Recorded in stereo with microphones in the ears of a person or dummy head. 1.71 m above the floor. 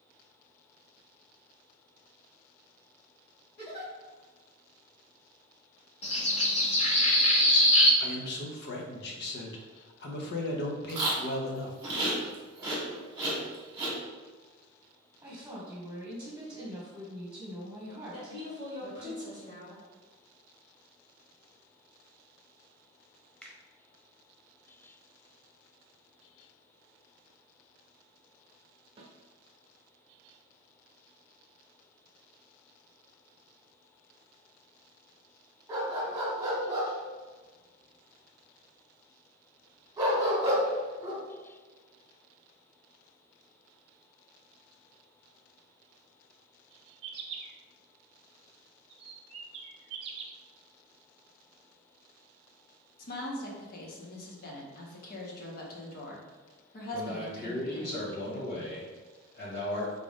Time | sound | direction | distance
3.6 | a giggle | 50° left (ahead or behind) | 2.0 m
6.0 | a bird | 35° left (ahead or behind) | 0.5 m
8.0 | a man speaking | 70° left (ahead or behind) | 0.9 m
10.9 | chewing | 20° right (ahead or behind) | 1.3 m
15.2 | a woman speaking | 10° right (ahead or behind) | 1.4 m
18.1 | a woman speaking | 65° left (ahead or behind) | 1.7 m
23.4 | a finger snap | 5° left (ahead or behind) | 0.8 m
29.0 | a snare drum | 30° right (ahead or behind) | 0.7 m
35.7 | a dog barking | 10° right (ahead or behind) | 1.6 m
47.0 | a bird | 30° right (ahead or behind) | 0.8 m
53.0 | a woman speaking | 60° left (ahead or behind) | 1.1 m
56.9 | a man speaking | 65° left (ahead or behind) | 1.8 m